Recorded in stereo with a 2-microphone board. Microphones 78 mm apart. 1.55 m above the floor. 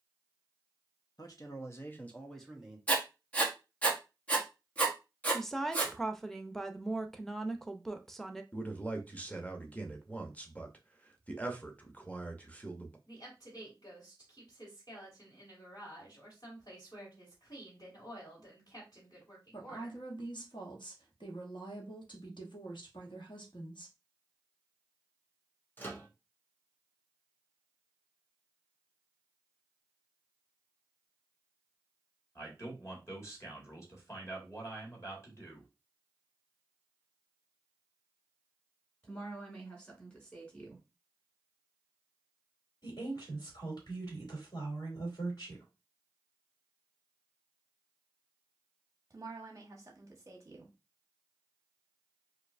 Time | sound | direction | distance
1.2 | a man speaking | 55° left (ahead or behind) | 0.9 m
2.9 | writing | 20° left (ahead or behind) | 1.0 m
5.3 | a woman speaking | 5° left (ahead or behind) | 0.5 m
8.5 | a man speaking | 20° left (ahead or behind) | 0.7 m
13.1 | a woman speaking | 55° left (ahead or behind) | 2.5 m
19.5 | a woman speaking | 80° left | 1.1 m
25.8 | a microwave | 25° left (ahead or behind) | 1.0 m
32.4 | a man speaking | 40° left (ahead or behind) | 1.8 m
39.0 | a woman speaking | 20° left (ahead or behind) | 2 m
42.8 | a woman speaking | 65° left (ahead or behind) | 2.5 m
49.1 | a woman speaking | 40° right (ahead or behind) | 1.3 m